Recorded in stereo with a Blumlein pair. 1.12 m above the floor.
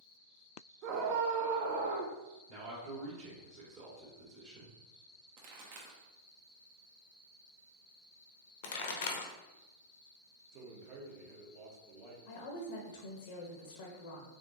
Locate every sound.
0.8 s a scream: 30° right, 0.7 m; by 2.1 s 75° right, 1.1 m
2.5 s a man speaking: 35° right, 1.6 m
5.4 s a pop: 45° right, 0.9 m
8.6 s a pop: 55° left, 0.7 m
10.5 s a man speaking: 40° right, 1.1 m
12.3 s a woman speaking: 55° left, 0.8 m